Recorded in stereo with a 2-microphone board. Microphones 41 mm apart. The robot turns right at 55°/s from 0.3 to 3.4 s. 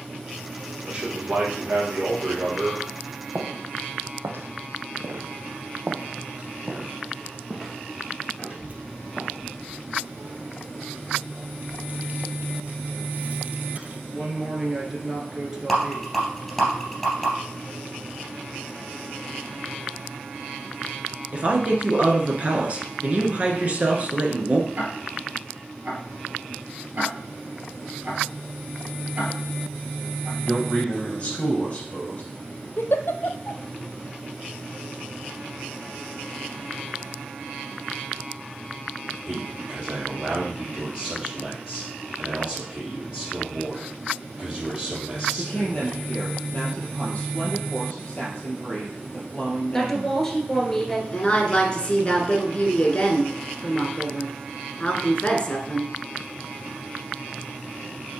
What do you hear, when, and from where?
0.8 s a man speaking: 160° right, 3.5 m; by 2.8 s 50° right, 3.5 m
3.4 s footsteps: 60° right (ahead or behind), 1.7 m; by 9.3 s 15° left (ahead or behind), 2.5 m
8.5 s a child speaking: 40° right (ahead or behind), 1.9 m
14.1 s a man speaking: 15° right (ahead or behind), 1.8 m
15.7 s a rattle: 5° left (ahead or behind), 3 m
21.3 s a woman speaking: 35° right (ahead or behind), 1.5 m
24.8 s ticking: 45° right (ahead or behind), 2 m
30.4 s a man speaking: 20° left (ahead or behind), 3.5 m
32.8 s a giggle: 70° left (ahead or behind), 0.6 m
39.3 s a man speaking: 25° right (ahead or behind), 3 m
45.4 s a woman speaking: 30° left (ahead or behind), 4 m
49.7 s a woman speaking: 10° left (ahead or behind), 1.8 m
51.1 s a woman speaking: 25° left (ahead or behind), 1.5 m